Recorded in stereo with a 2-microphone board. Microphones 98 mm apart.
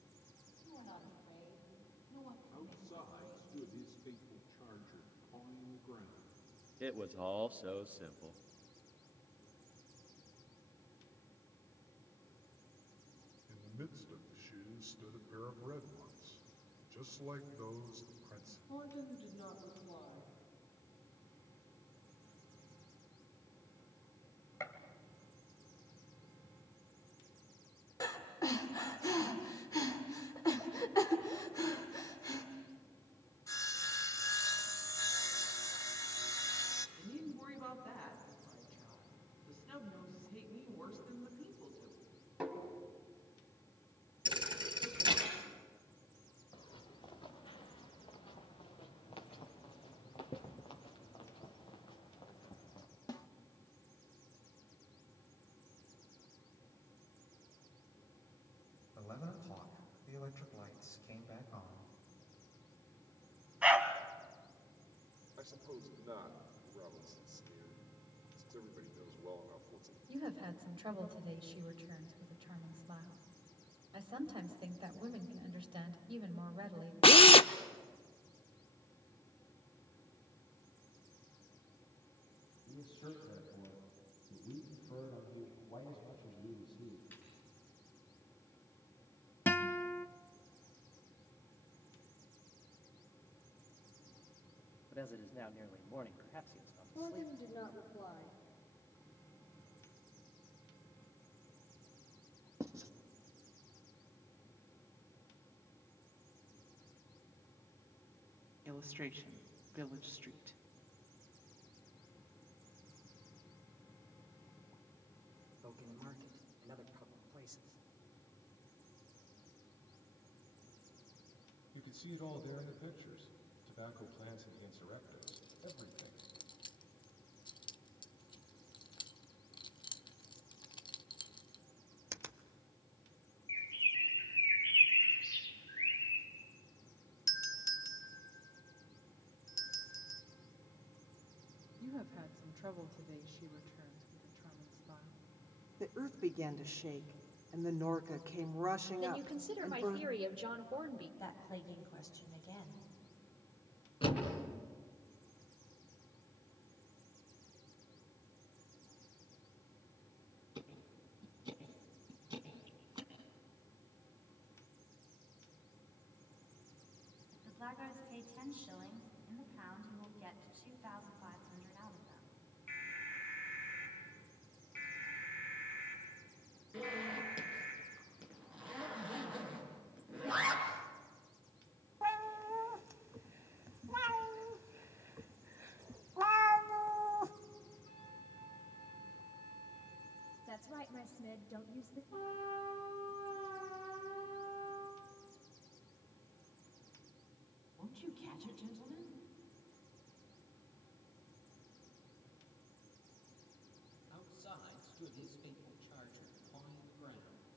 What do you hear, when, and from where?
0.6 s a woman speaking: 75° left (ahead or behind), 4 m; by 3.5 s 80° left, 7 m
2.5 s a man speaking: 50° left (ahead or behind), 2.5 m
6.8 s a man speaking: 15° right (ahead or behind), 0.8 m
13.5 s a man speaking: 35° right (ahead or behind), 2.5 m
18.7 s a woman speaking: 80° left, 6 m
24.6 s a gunshot: 30° left (ahead or behind), 2 m
28.0 s breathing: 40° left (ahead or behind), 2.5 m
33.5 s sawing: 35° left (ahead or behind), 2.5 m
37.0 s a woman speaking: 10° left (ahead or behind), 7 m
42.4 s tapping: 10° right (ahead or behind), 5 m
44.2 s a thud: 55° right (ahead or behind), 3.5 m
46.5 s footsteps: 60° left (ahead or behind), 3.5 m; by 52.9 s 55° left (ahead or behind), 3.5 m
53.1 s a snare drum: 45° left (ahead or behind), 0.9 m
59.0 s a man speaking: 35° left (ahead or behind), 4 m
63.6 s a dog barking: 15° right (ahead or behind), 1.8 m
65.4 s a man speaking: 45° right (ahead or behind), 2.5 m
70.1 s a woman speaking: 65° right (ahead or behind), 3 m
77.0 s a drill: 75° left (ahead or behind), 0.5 m
82.7 s a man speaking: 60° left (ahead or behind), 4.5 m
87.1 s a snare drum: 20° left (ahead or behind), 6 m
89.5 s a guitar: 20° left (ahead or behind), 0.7 m
94.9 s a man speaking: 25° left (ahead or behind), 1.2 m
97.0 s a woman speaking: 60° left (ahead or behind), 2 m
102.6 s writing: 30° right (ahead or behind), 1.2 m
108.7 s a woman speaking: 20° right (ahead or behind), 1.5 m
115.6 s a man speaking: 45° right (ahead or behind), 2.5 m
121.7 s a man speaking: 75° left (ahead or behind), 3.5 m
125.2 s keys jangling: 55° left (ahead or behind), 0.5 m
132.1 s a finger snap: 25° right (ahead or behind), 1.0 m
133.5 s a bird: 45° left (ahead or behind), 1.7 m
137.3 s a doorbell: 35° left (ahead or behind), 1.1 m
141.8 s a woman speaking: 40° right (ahead or behind), 1.3 m
145.8 s a woman speaking: 30° right (ahead or behind), 1.2 m
149.0 s a woman speaking: 65° right (ahead or behind), 1.8 m
151.2 s a woman speaking: 40° left (ahead or behind), 4 m
154.0 s a door slam: 70° left (ahead or behind), 5 m
160.6 s ticking: 50° right (ahead or behind), 2.5 m
167.3 s a woman speaking: 15° right (ahead or behind), 5.5 m
172.7 s an alarm: 20° left (ahead or behind), 8 m
176.7 s a zipper: 10° right (ahead or behind), 6 m
182.0 s a cat meowing: 30° right (ahead or behind), 0.6 m
187.8 s a flute: 85° left, 4 m
190.5 s a woman speaking: 35° left (ahead or behind), 1.2 m
192.1 s a trumpet: 75° left (ahead or behind), 5.5 m
197.8 s a woman speaking: 5° left (ahead or behind), 5.5 m
204.1 s a man speaking: 75° left (ahead or behind), 4 m